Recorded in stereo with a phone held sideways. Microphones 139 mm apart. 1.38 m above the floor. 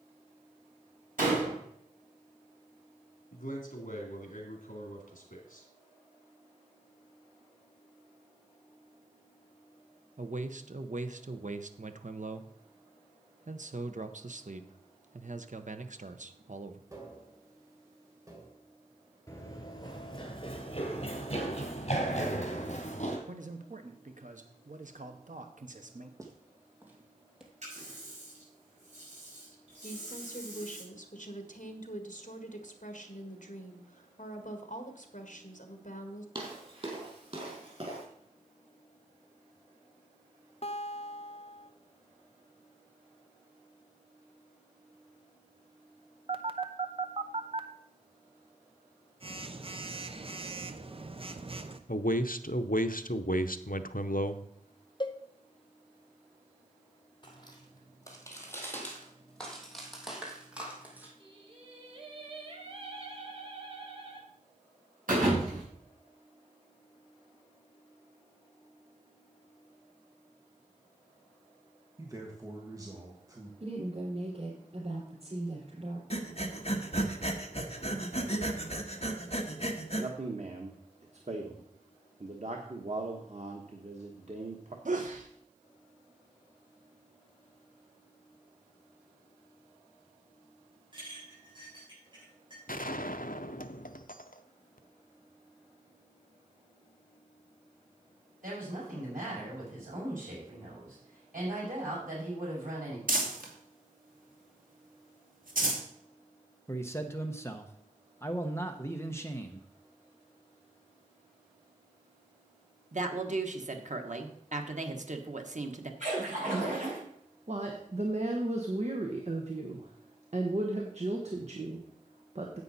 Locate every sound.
1.2 s a door slam: 80° right, 5.5 m
3.3 s a man speaking: 65° left (ahead or behind), 2.5 m
10.2 s a man speaking: 60° right (ahead or behind), 0.8 m
16.9 s tapping: 25° right (ahead or behind), 2.5 m
19.3 s running footsteps: 20° left (ahead or behind), 1.4 m; by 23.2 s 55° left (ahead or behind), 3 m
23.3 s a man speaking: 65° right (ahead or behind), 1.0 m
26.2 s footsteps: 20° right (ahead or behind), 2 m; by 27.5 s centre (ahead or behind), 1.9 m
27.6 s a running tap: 55° right (ahead or behind), 5.5 m
29.8 s a woman speaking: 60° left (ahead or behind), 1.7 m
36.4 s footsteps: 40° right (ahead or behind), 3 m; by 38.1 s 45° right (ahead or behind), 4 m
40.6 s a guitar: 50° left (ahead or behind), 0.8 m
46.3 s a phone buzzing: 40° right (ahead or behind), 0.7 m
51.9 s a man speaking: 85° left, 0.6 m
55.0 s a cowbell: 35° left (ahead or behind), 0.7 m
57.2 s footsteps: 35° left (ahead or behind), 2 m; by 61.1 s 10° right (ahead or behind), 2.5 m
61.2 s singing: 40° right (ahead or behind), 1.9 m
65.1 s a thud: 80° right, 5 m
72.0 s a man speaking: 25° right (ahead or behind), 1.4 m
73.6 s a woman speaking: 50° right (ahead or behind), 4.5 m
76.1 s breathing: 45° left (ahead or behind), 1.2 m
80.0 s a man speaking: 55° right (ahead or behind), 1.1 m
84.8 s a sneeze: 65° right (ahead or behind), 0.6 m
90.9 s a clink: 35° right (ahead or behind), 6 m
92.7 s a gunshot: 85° left, 0.5 m
98.4 s a woman speaking: 80° right, 6 m
103.1 s crumpling: 85° right, 2.5 m
106.7 s a man speaking: 20° left (ahead or behind), 0.8 m
112.9 s a woman speaking: 60° right (ahead or behind), 1.3 m
116.0 s a splash: 65° right (ahead or behind), 6.5 m
117.5 s a woman speaking: 50° right (ahead or behind), 1.1 m